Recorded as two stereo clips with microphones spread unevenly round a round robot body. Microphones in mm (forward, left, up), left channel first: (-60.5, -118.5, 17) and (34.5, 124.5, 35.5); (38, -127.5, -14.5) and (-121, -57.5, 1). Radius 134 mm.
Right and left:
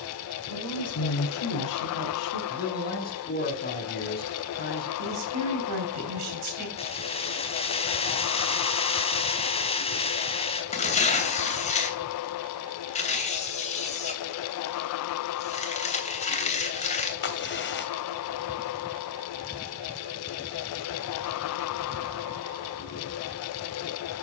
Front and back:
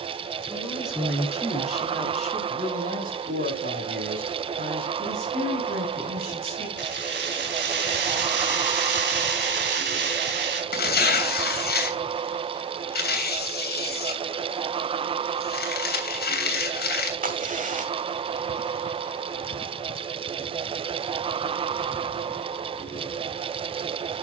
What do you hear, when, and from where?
0.5 s a woman speaking: 115° right, 4.5 m; by 2.4 s 110° right, 3.5 m
2.5 s a man speaking: 165° right, 4.5 m
5.0 s a woman speaking: 95° left, 5 m
6.8 s keys jangling: straight behind, 2.5 m
10.7 s tearing paper: 45° right, 3 m
17.2 s a crack: 160° right, 2 m